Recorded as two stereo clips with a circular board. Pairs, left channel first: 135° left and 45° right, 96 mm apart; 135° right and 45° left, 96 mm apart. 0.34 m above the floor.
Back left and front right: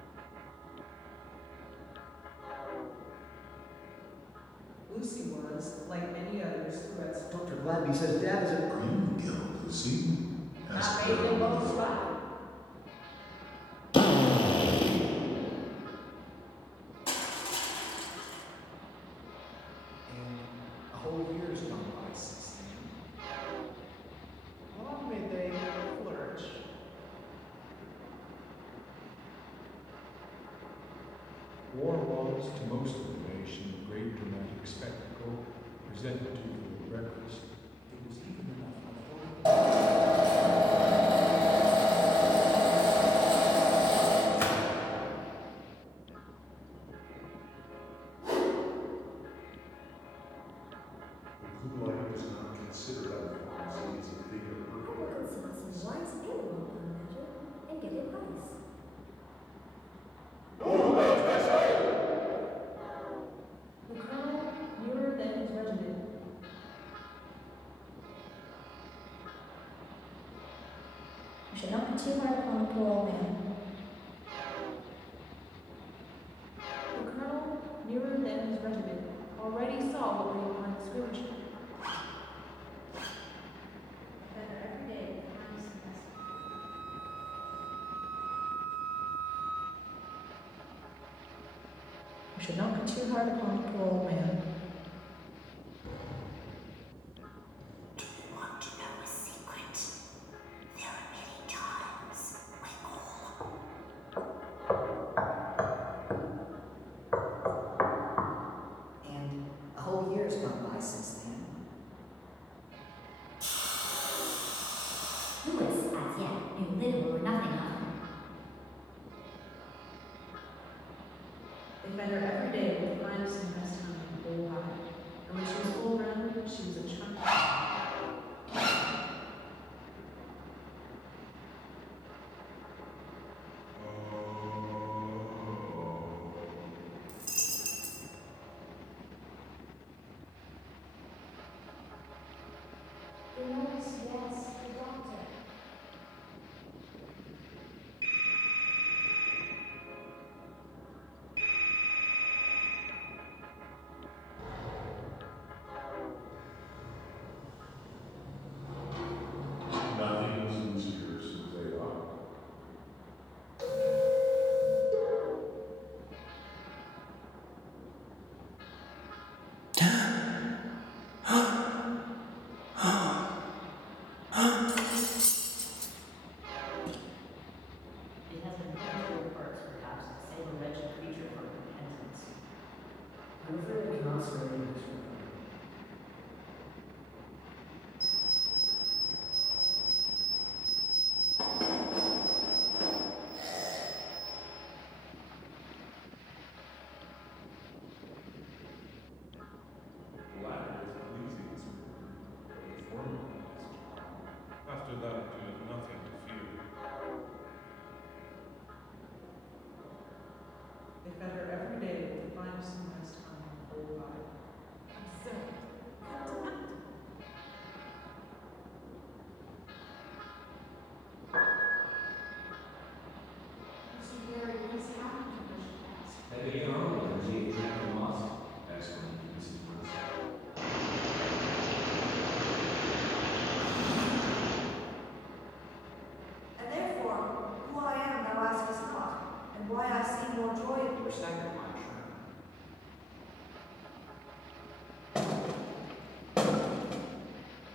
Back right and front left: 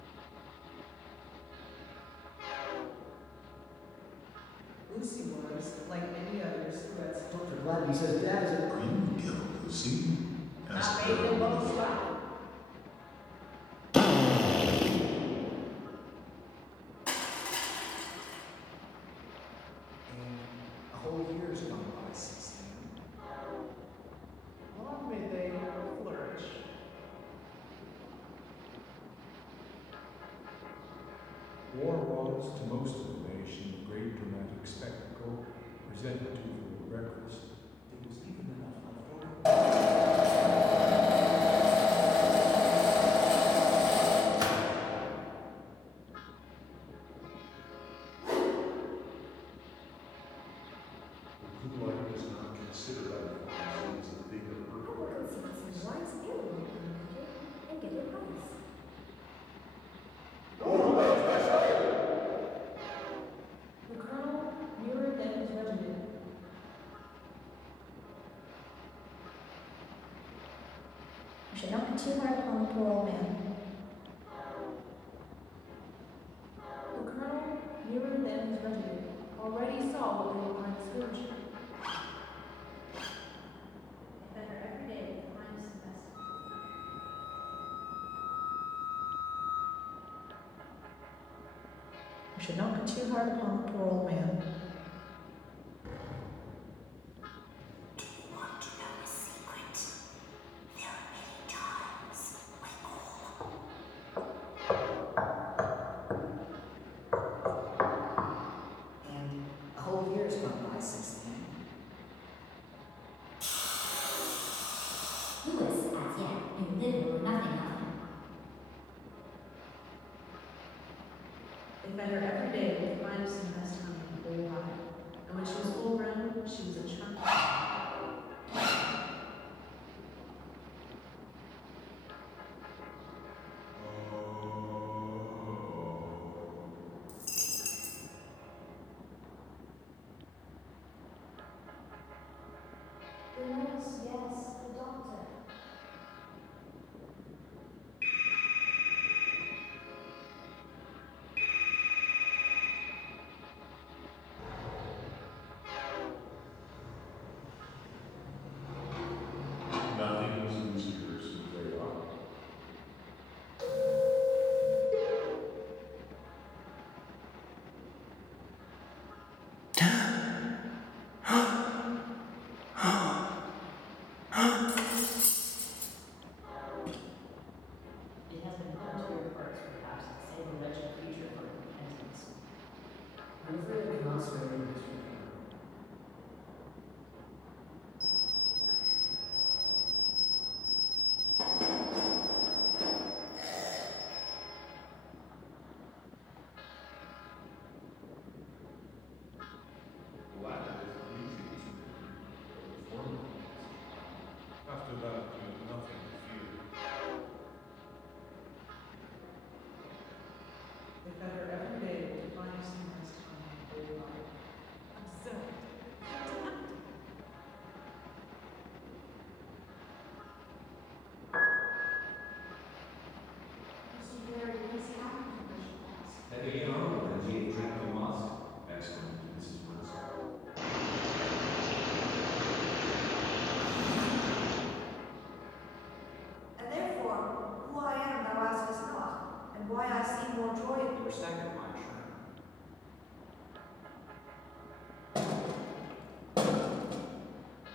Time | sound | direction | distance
4.9 | a woman speaking | 165° right | 1.3 m
7.3 | a man speaking | 145° right | 2.5 m
8.7 | a man speaking | 55° right | 1.8 m
10.8 | a woman speaking | 175° left | 1.2 m
13.9 | a drill | 140° left | 0.6 m
17.1 | crushing | 150° left | 0.6 m
20.1 | a man speaking | 100° right | 1.1 m
24.7 | a woman speaking | 45° left | 0.9 m
31.7 | a man speaking | 160° right | 0.9 m
37.9 | a man speaking | 50° left | 2 m
39.5 | a drill | 40° right | 1.7 m
44.3 | a gunshot | 80° left | 0.7 m
48.2 | a whoosh | 5° right | 1.6 m
51.4 | a man speaking | 105° left | 1.4 m
54.8 | a woman speaking | 10° right | 0.9 m
60.6 | a shout | 40° left | 1.0 m
63.9 | a woman speaking | 20° left | 1.5 m
71.5 | a woman speaking | 155° left | 0.9 m
77.0 | a woman speaking | 155° right | 1.0 m
81.8 | a zipper | 70° right | 0.8 m
84.2 | a woman speaking | 10° right | 1.1 m
86.1 | a flute | straight behind | 1.1 m
92.4 | a woman speaking | 5° right | 0.8 m
95.8 | a sliding door | 110° left | 0.6 m
98.0 | whispering | 100° right | 0.9 m
103.4 | knocking | 175° right | 0.5 m
109.0 | a man speaking | 90° right | 1.3 m
113.4 | a hiss | 40° right | 2 m
115.4 | a woman speaking | 115° right | 2 m
121.8 | a woman speaking | 175° left | 1.3 m
127.2 | a zipper | 55° left | 1.8 m
133.7 | singing | 95° right | 2.0 m
137.1 | a dropped coin | 70° right | 0.8 m
143.3 | a woman speaking | 35° right | 2.0 m
148.0 | a phone ringing | 65° right | 1.6 m
154.4 | a sliding door | 55° right | 1.3 m
159.9 | a man speaking | 45° right | 1.1 m
163.6 | a phone ringing | 10° left | 1.9 m
164.9 | a cowbell | 35° right | 1.0 m
169.7 | a gasp | 60° right | 0.5 m
174.7 | cutlery clinking | 155° right | 0.6 m
176.9 | a splash | 60° right | 0.6 m
178.3 | a man speaking | 115° right | 2.5 m
183.4 | a man speaking | 70° left | 2.0 m
188.0 | an alarm clock | 30° left | 1.5 m
193.3 | a squeak | 15° right | 0.8 m
200.3 | a man speaking | 20° right | 1.7 m
204.7 | a man speaking | 135° right | 1.0 m
211.0 | a woman speaking | 35° left | 1.4 m
214.9 | a woman speaking | 40° right | 0.8 m
221.3 | a piano | 50° right | 1.6 m
223.9 | a woman speaking | 90° right | 2 m
226.3 | a man speaking | 85° right | 2.5 m
230.6 | boiling | 5° left | 1.1 m
233.6 | a drawer | 60° right | 1.8 m
236.6 | a woman speaking | straight ahead | 2.5 m
240.9 | a man speaking | 90° left | 1.1 m
245.2 | a thud | 35° left | 0.6 m